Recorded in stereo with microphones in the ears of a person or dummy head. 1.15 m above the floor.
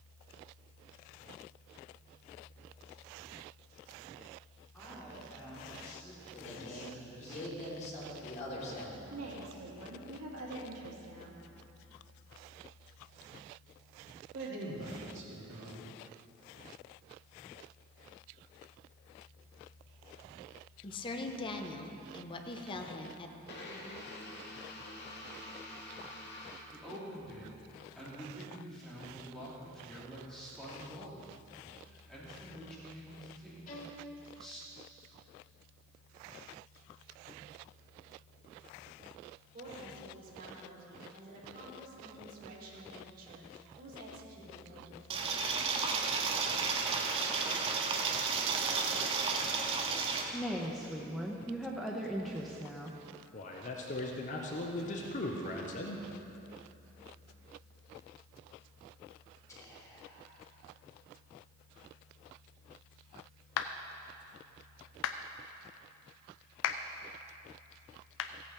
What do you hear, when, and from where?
4.7 s a woman speaking: 10° left (ahead or behind), 3.5 m
6.3 s a man speaking: 40° left (ahead or behind), 3.5 m
9.1 s a woman speaking: 80° right, 2 m
14.3 s a man speaking: 70° right (ahead or behind), 2.5 m
20.8 s a woman speaking: 35° left (ahead or behind), 0.9 m
23.5 s a blender: 65° left (ahead or behind), 1.7 m
26.7 s a woman speaking: 5° left (ahead or behind), 2.5 m
33.7 s a violin: 45° left (ahead or behind), 1.7 m
39.5 s a woman speaking: 50° right (ahead or behind), 3.5 m
45.1 s boiling: 30° right (ahead or behind), 1.2 m
50.3 s a woman speaking: 5° left (ahead or behind), 0.7 m
53.3 s a man speaking: 40° left (ahead or behind), 0.9 m
59.5 s whispering: 20° left (ahead or behind), 3 m
63.6 s a clap: 65° left (ahead or behind), 0.6 m